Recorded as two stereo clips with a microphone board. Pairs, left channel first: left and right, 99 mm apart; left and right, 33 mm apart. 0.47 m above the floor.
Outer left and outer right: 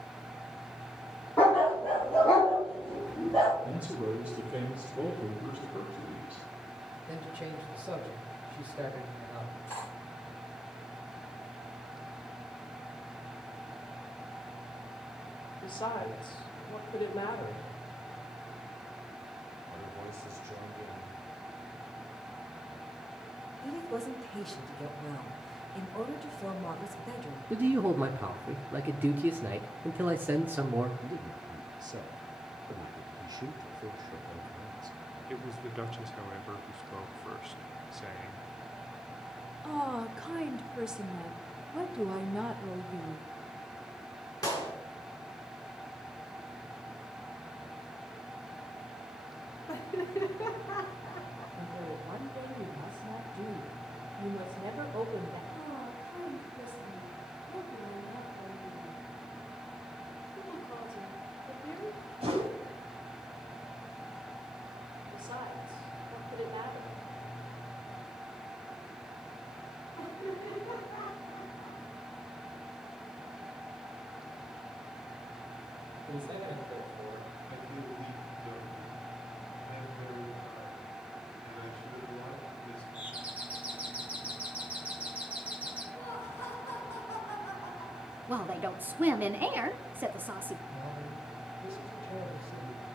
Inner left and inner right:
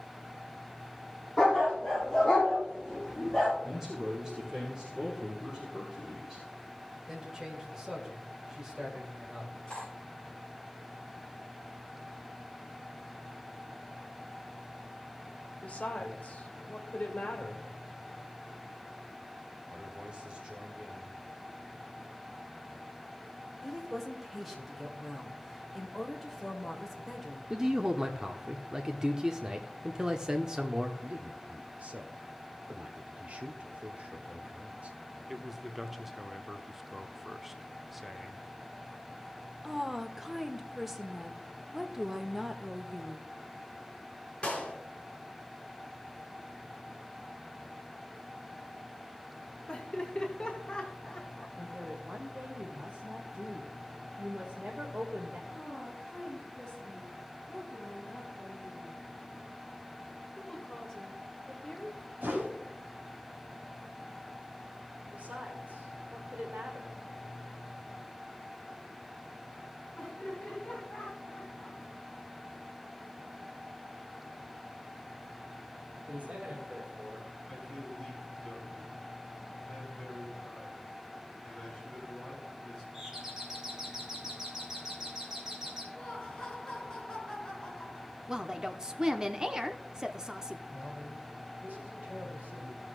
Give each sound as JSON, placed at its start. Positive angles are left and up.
{"t": 1.4, "sound": "a dog barking", "side_deg": 15, "distance_m": 5.5}
{"t": 3.6, "sound": "a man speaking", "side_deg": -15, "distance_m": 4.0}
{"t": 7.1, "sound": "a man speaking", "side_deg": -15, "distance_m": 2.5}
{"t": 9.7, "sound": "cutlery clinking", "side_deg": 20, "distance_m": 6.0}
{"t": 15.6, "sound": "a woman speaking", "side_deg": 50, "distance_m": 1.9}
{"t": 19.7, "sound": "a man speaking", "side_deg": -30, "distance_m": 1.6}
{"t": 23.6, "sound": "a woman speaking", "side_deg": 0, "distance_m": 1.9}
{"t": 27.5, "sound": "a man speaking", "side_deg": -20, "distance_m": 0.7}
{"t": 31.0, "sound": "a man speaking", "side_deg": -40, "distance_m": 1.0}
{"t": 35.3, "sound": "a man speaking", "side_deg": -5, "distance_m": 0.8}
{"t": 39.6, "sound": "a woman speaking", "side_deg": -5, "distance_m": 1.0}
{"t": 44.4, "sound": "a clap", "side_deg": 40, "distance_m": 3.5}
{"t": 49.7, "sound": "laughter", "side_deg": 30, "distance_m": 1.4}
{"t": 51.6, "sound": "a woman speaking", "side_deg": -50, "distance_m": 1.7}
{"t": 55.5, "sound": "a woman speaking", "side_deg": 20, "distance_m": 6.5}
{"t": 60.4, "sound": "a woman speaking", "side_deg": 10, "distance_m": 1.7}
{"t": 62.2, "sound": "a whoosh", "side_deg": -75, "distance_m": 2.5}
{"t": 65.1, "sound": "a woman speaking", "side_deg": -50, "distance_m": 4.5}
{"t": 70.0, "sound": "laughter", "side_deg": 45, "distance_m": 4.0}
{"t": 76.1, "sound": "a man speaking", "side_deg": -55, "distance_m": 1.9}
{"t": 77.5, "sound": "a man speaking", "side_deg": 10, "distance_m": 6.0}
{"t": 82.9, "sound": "a doorbell", "side_deg": -15, "distance_m": 2.5}
{"t": 85.9, "sound": "laughter", "side_deg": 25, "distance_m": 3.0}
{"t": 88.3, "sound": "a woman speaking", "side_deg": -20, "distance_m": 0.7}
{"t": 90.7, "sound": "a man speaking", "side_deg": -70, "distance_m": 3.0}